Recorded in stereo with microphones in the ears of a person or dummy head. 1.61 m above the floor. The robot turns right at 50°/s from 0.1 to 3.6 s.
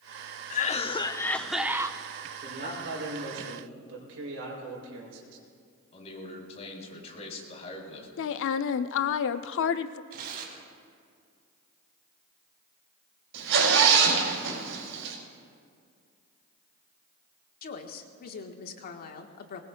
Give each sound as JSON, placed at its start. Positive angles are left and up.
{"t": 0.5, "sound": "a cough", "azimuth_deg": 130, "distance_m": 0.8}
{"t": 2.4, "sound": "a man speaking", "azimuth_deg": -125, "distance_m": 6.0}
{"t": 5.9, "sound": "a man speaking", "side_deg": 35, "distance_m": 3.0}
{"t": 8.2, "sound": "a woman speaking", "side_deg": 75, "distance_m": 0.6}
{"t": 10.1, "sound": "tearing paper", "side_deg": -50, "distance_m": 2.5}
{"t": 13.3, "sound": "a zipper", "side_deg": -80, "distance_m": 4.5}
{"t": 17.6, "sound": "a woman speaking", "side_deg": 50, "distance_m": 1.3}